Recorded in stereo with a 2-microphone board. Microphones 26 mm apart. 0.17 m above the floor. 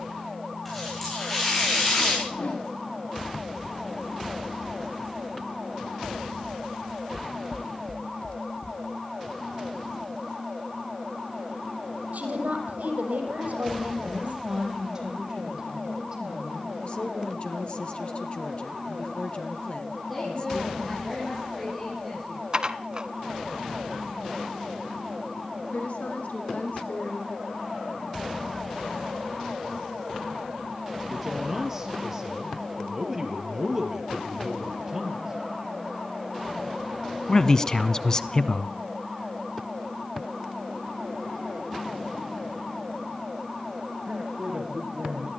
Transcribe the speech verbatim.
She did not feed the neighbors or the neighbors. On October twenty-tenth, Russell, one of John's sisters to Georgia, and before John fled, Stay had still tuned at Airmax Grade eight fifty. Criticized with unsparing Join us, they said, but nobody will know that we have taken hold of the tunnels. One of these towns was Hippo.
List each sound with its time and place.
0.7 s a running tap: 20° left (ahead or behind), 10 m
2.2 s a whoosh: 75° left (ahead or behind), 6.5 m
7.1 s footsteps: 80° left, 0.9 m; by 8.8 s 60° left (ahead or behind), 2.5 m
12.1 s a woman speaking: 75° right (ahead or behind), 6 m
14.0 s a woman speaking: 20° right (ahead or behind), 8.5 m
16.8 s a woman speaking: 50° left (ahead or behind), 2.5 m
20.1 s a woman speaking: 10° left (ahead or behind), 7.5 m
22.5 s dishes clattering: 30° right (ahead or behind), 0.9 m
25.7 s a woman speaking: 70° left (ahead or behind), 6 m
31.1 s a man speaking: 10° right (ahead or behind), 3 m
37.3 s a man speaking: 25° left (ahead or behind), 1.2 m
44.1 s a man speaking: 40° right (ahead or behind), 3.5 m